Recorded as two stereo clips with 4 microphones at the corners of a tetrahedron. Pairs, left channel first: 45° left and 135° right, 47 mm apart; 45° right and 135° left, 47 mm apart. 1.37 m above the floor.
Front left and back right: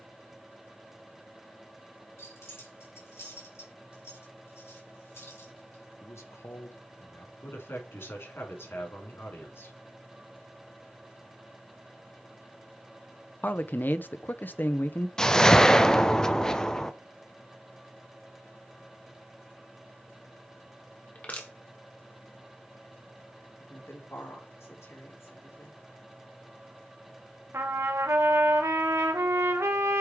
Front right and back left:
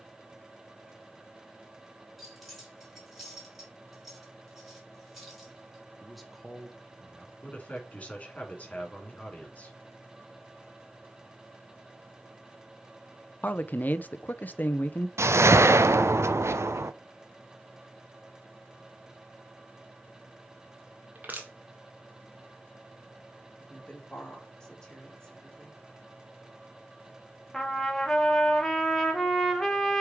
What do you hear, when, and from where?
2.2 s keys jangling: 45° left, 3 m
6.0 s a man speaking: 45° left, 1.5 m
7.4 s a man speaking: 20° left, 3.5 m
13.4 s a man speaking: 5° left, 0.6 m
15.2 s a whoosh: 120° left, 0.5 m
21.1 s crushing: 95° left, 1.5 m
23.6 s a woman speaking: 30° left, 3 m
27.5 s a trumpet: 125° right, 1.2 m